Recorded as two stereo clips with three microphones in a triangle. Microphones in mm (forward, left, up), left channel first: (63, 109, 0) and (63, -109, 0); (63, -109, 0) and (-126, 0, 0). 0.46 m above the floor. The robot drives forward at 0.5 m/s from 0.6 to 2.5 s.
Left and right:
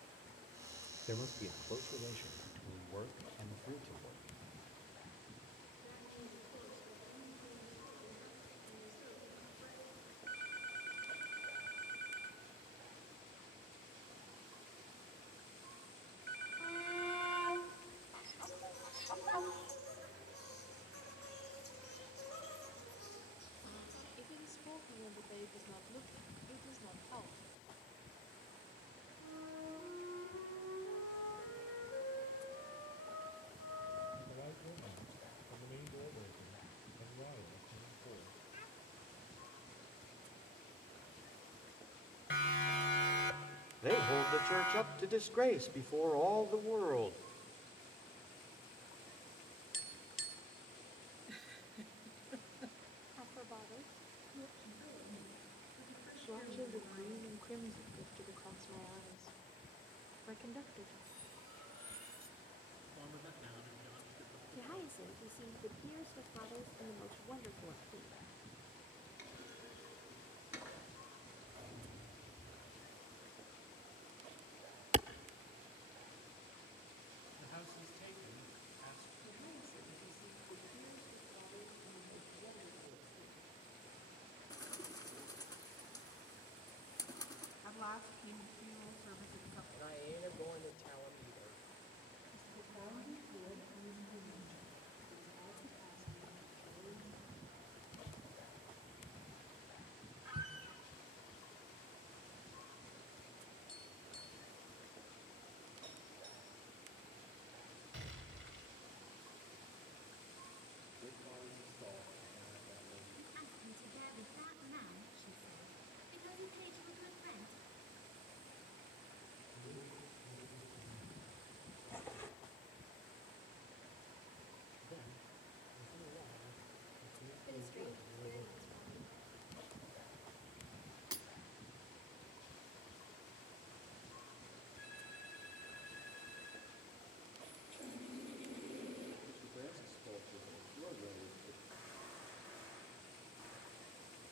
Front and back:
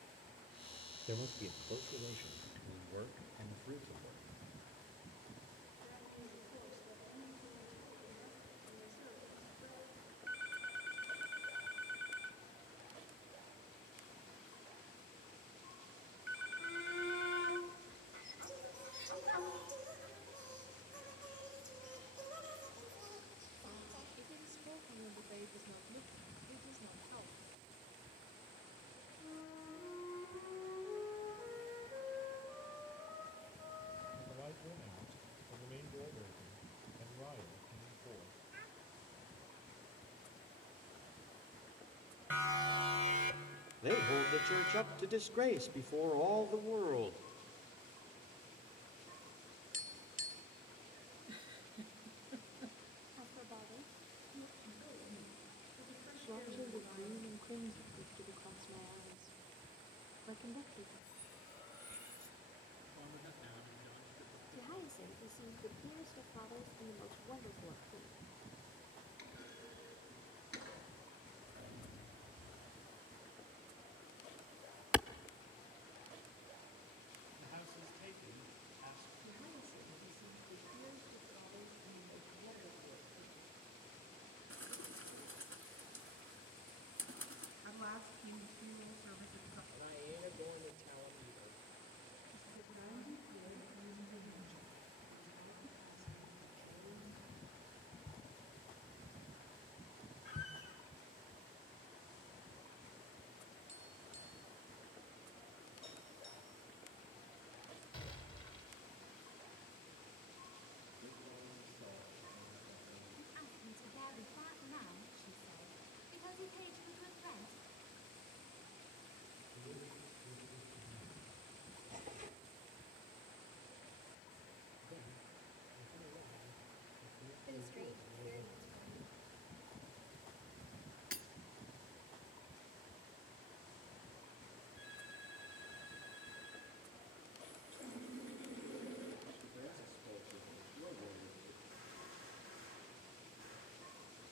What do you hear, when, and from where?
1.1 s a man speaking: 110° left, 1.0 m; by 4.2 s 145° left, 1.4 m
5.8 s a woman speaking: 115° left, 4.5 m
10.3 s a phone ringing: 125° right, 1.5 m
16.6 s a shout: 155° left, 2.5 m
18.4 s singing: 95° left, 9 m
24.2 s a woman speaking: 140° left, 1.2 m
29.2 s a flute: 80° left, 9 m
34.2 s a man speaking: 65° left, 2 m
38.5 s a child speaking: 135° left, 0.6 m
42.3 s a siren: 70° left, 2.5 m; by 44.8 s 175° left, 3 m
43.8 s a man speaking: 165° left, 1.1 m
49.7 s tapping: 100° left, 1.8 m
51.3 s a giggle: straight behind, 0.6 m
53.2 s a woman speaking: 170° left, 1.1 m
54.6 s a woman speaking: 95° left, 8.5 m
56.3 s a woman speaking: 170° left, 1.0 m
61.0 s cutlery clinking: 100° left, 6.5 m
62.9 s a man speaking: 175° right, 5 m
64.5 s a woman speaking: 20° left, 1.1 m
69.2 s a clunk: 170° right, 8.5 m
71.4 s a gunshot: 165° right, 6 m
74.9 s a clap: 130° right, 0.6 m
77.4 s a man speaking: 110° left, 3 m
79.2 s a woman speaking: 135° left, 6 m
84.5 s a bird: 160° left, 1.6 m
87.6 s a woman speaking: 160° left, 3 m
89.7 s a woman speaking: 120° left, 1.5 m
92.3 s a woman speaking: 160° left, 9.5 m
96.1 s a thud: 120° right, 1.2 m
100.2 s a squeak: 175° right, 7 m
103.7 s tapping: 90° left, 10 m
107.9 s an explosion: 95° right, 0.9 m
111.0 s a man speaking: 170° left, 9.5 m
113.2 s a woman speaking: 100° right, 1.9 m
119.5 s a man speaking: 105° left, 10 m
121.9 s tearing paper: 160° left, 1.1 m
124.8 s a man speaking: 125° left, 1.2 m
127.5 s a woman speaking: 120° left, 1.7 m
131.1 s breaking glass: 160° right, 1.5 m
134.8 s a phone ringing: 140° left, 6.5 m
137.4 s a running tap: 155° left, 4.5 m
139.3 s a man speaking: 165° left, 9 m
141.7 s a gunshot: 170° left, 8.5 m